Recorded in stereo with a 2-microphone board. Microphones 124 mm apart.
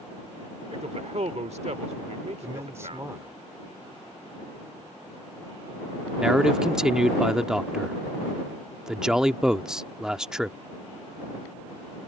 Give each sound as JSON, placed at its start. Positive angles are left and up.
{"t": 0.7, "sound": "a man speaking", "side_deg": -60}
{"t": 2.4, "sound": "a man speaking", "side_deg": -25}
{"t": 6.2, "sound": "a man speaking", "side_deg": -5}